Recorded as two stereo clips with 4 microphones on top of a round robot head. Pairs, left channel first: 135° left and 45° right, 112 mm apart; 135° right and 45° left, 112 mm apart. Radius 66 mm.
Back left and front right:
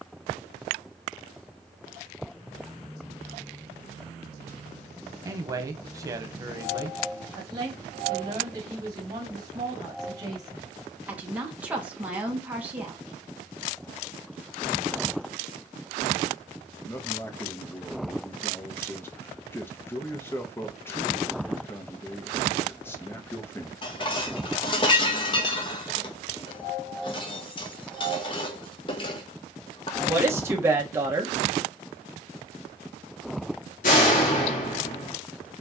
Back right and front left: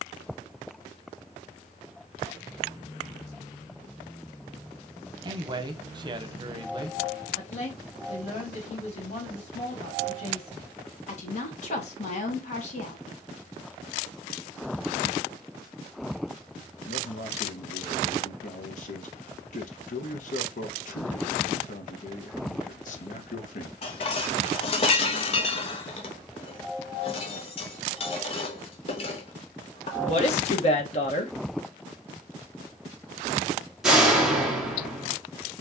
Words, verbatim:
Anyway, she added hurriedly, at length they learned that he was in one of the small huts adjacent. I do not trust my own partiality. Nothing like it in the world. Says, just fill yourself up two times a day and snap your fingers. What is too bad, daughter?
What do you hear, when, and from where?
5.2 s a man speaking: 10° left, 0.7 m
7.3 s a woman speaking: 100° right, 2 m
11.1 s a woman speaking: 120° right, 1.5 m
16.9 s a man speaking: 155° right, 0.8 m
23.8 s dishes clattering: 175° right, 0.9 m
30.0 s a woman speaking: 110° right, 1.3 m
33.8 s a door slam: 130° left, 1.7 m